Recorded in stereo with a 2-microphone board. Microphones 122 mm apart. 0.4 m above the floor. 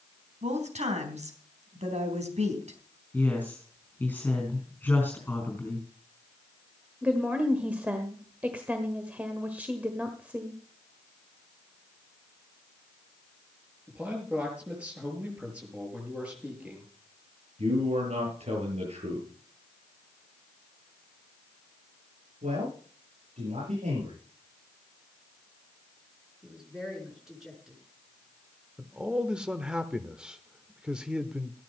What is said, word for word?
Both times that I was beat. Yes, he said, just audibly. Good morning, he said, extending his hand which she did not see. Apply the blacksmith's homely principle when you are speaking. You are not telling the truth. Well, do not be angry. He was very much dejected. And all this unhappiness because he had been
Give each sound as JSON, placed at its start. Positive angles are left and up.
{"t": 0.4, "sound": "a woman speaking", "side_deg": -70, "distance_m": 4.0}
{"t": 3.1, "sound": "a woman speaking", "side_deg": 15, "distance_m": 4.0}
{"t": 7.0, "sound": "a woman speaking", "side_deg": -10, "distance_m": 1.4}
{"t": 13.9, "sound": "a man speaking", "side_deg": -10, "distance_m": 6.0}
{"t": 17.6, "sound": "a man speaking", "side_deg": -60, "distance_m": 7.5}
{"t": 22.4, "sound": "a man speaking", "side_deg": -75, "distance_m": 8.5}
{"t": 26.4, "sound": "a woman speaking", "side_deg": -5, "distance_m": 6.5}
{"t": 28.8, "sound": "a man speaking", "side_deg": -5, "distance_m": 0.8}